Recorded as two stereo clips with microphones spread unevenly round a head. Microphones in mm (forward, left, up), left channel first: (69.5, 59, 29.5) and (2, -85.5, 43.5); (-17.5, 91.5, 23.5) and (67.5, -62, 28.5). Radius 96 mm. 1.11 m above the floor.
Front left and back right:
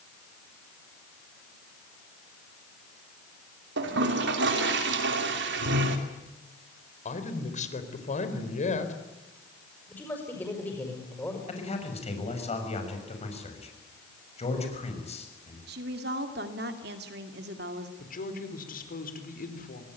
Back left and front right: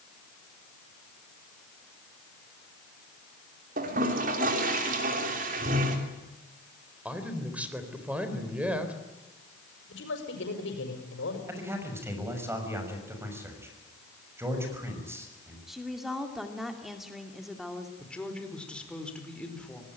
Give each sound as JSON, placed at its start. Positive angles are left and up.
{"t": 3.8, "sound": "a toilet flushing", "azimuth_deg": -110, "distance_m": 3.0}
{"t": 7.0, "sound": "a man speaking", "azimuth_deg": 20, "distance_m": 4.0}
{"t": 9.9, "sound": "a man speaking", "azimuth_deg": 145, "distance_m": 5.5}
{"t": 11.5, "sound": "a man speaking", "azimuth_deg": 15, "distance_m": 6.5}
{"t": 15.7, "sound": "a woman speaking", "azimuth_deg": -150, "distance_m": 2.5}
{"t": 18.0, "sound": "a woman speaking", "azimuth_deg": 35, "distance_m": 4.5}